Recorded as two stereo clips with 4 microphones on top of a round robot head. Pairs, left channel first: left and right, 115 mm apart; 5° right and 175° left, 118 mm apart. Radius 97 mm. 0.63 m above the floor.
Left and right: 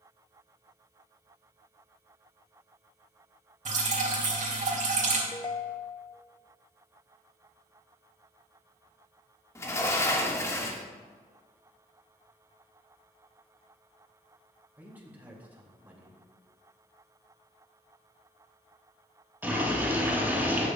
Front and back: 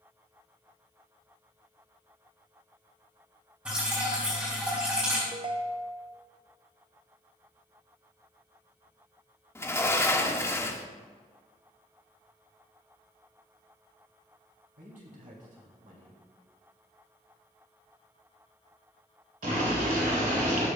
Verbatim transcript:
Are you too tired to talk, my dear?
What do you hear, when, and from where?
3.6 s dripping: 100° right, 3 m
5.3 s a ringtone: 130° left, 0.7 m
9.6 s a sliding door: 45° left, 1.3 m
14.8 s a man speaking: 165° right, 2.5 m
19.4 s boiling: 165° right, 4 m